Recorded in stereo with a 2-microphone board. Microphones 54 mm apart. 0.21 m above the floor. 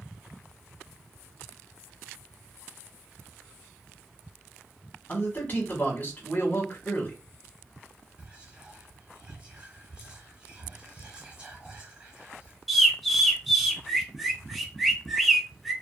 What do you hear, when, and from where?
5.1 s a man speaking: 35° left (ahead or behind), 1.3 m
8.2 s whispering: 20° right (ahead or behind), 1.1 m
12.7 s a bird: centre (ahead or behind), 0.5 m